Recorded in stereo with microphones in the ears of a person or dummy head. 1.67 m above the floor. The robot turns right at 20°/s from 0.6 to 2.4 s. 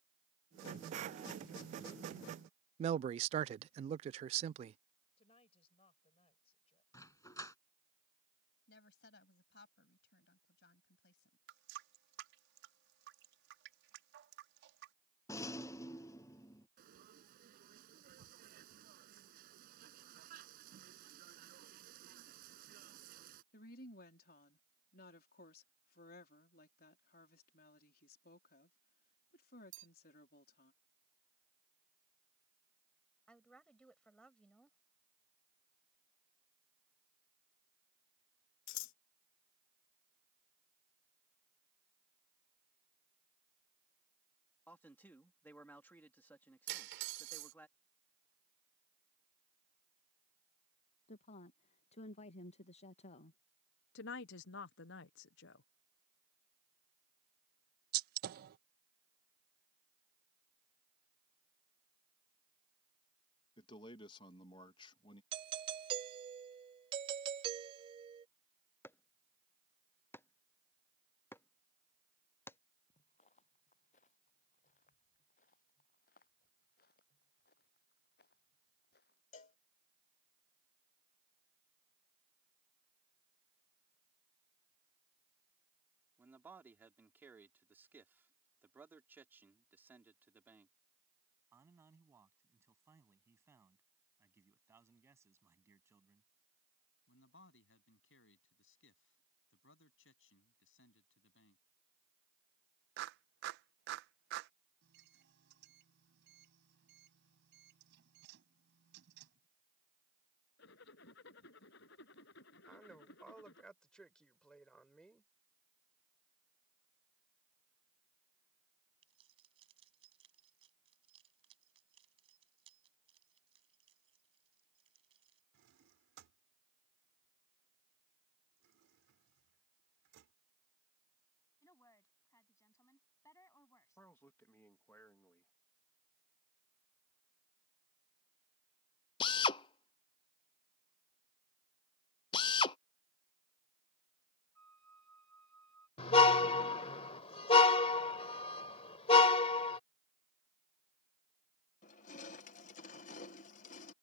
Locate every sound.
2.8 s a man speaking: 35° right (ahead or behind)
5.2 s a woman speaking: 35° left (ahead or behind)
6.9 s a dog barking: 20° left (ahead or behind)
8.7 s a woman speaking: 65° left (ahead or behind)
11.5 s a running tap: 70° right (ahead or behind)
15.3 s a rattle: 20° left (ahead or behind)
16.8 s frying: 55° right (ahead or behind)
23.5 s a woman speaking: 55° left (ahead or behind)
29.7 s a bell: 45° right (ahead or behind)
33.3 s a woman speaking: 5° left (ahead or behind)
38.7 s scissors: 70° left (ahead or behind)
44.7 s a man speaking: 10° left (ahead or behind)
46.7 s cutlery clinking: 65° right (ahead or behind)
51.1 s a woman speaking: 45° left (ahead or behind)
54.0 s a woman speaking: 80° left
57.9 s a gunshot: 65° right (ahead or behind)
63.6 s a man speaking: 30° left (ahead or behind)
65.3 s a doorbell: 35° right (ahead or behind)
68.8 s chopping: 15° left (ahead or behind)
72.9 s footsteps: 40° left (ahead or behind); by 79.2 s 65° left (ahead or behind)
79.3 s a cowbell: 50° left (ahead or behind)
86.2 s a man speaking: 10° right (ahead or behind)
91.5 s a man speaking: 15° right (ahead or behind)
97.1 s a man speaking: 80° left
103.0 s a clap: 70° right (ahead or behind)
104.8 s a microwave: 70° right (ahead or behind)
110.6 s a zipper: 75° left (ahead or behind)
112.7 s a man speaking: 5° left (ahead or behind)
119.0 s keys jangling: 35° right (ahead or behind)
125.5 s a drawer: 70° right (ahead or behind)
131.6 s a woman speaking: 20° left (ahead or behind)
134.0 s a man speaking: 15° left (ahead or behind)
139.2 s a drill: 30° left (ahead or behind)
144.6 s a flute: 10° left (ahead or behind)
146.0 s a car horn: 35° left (ahead or behind)
151.8 s crushing: 45° left (ahead or behind)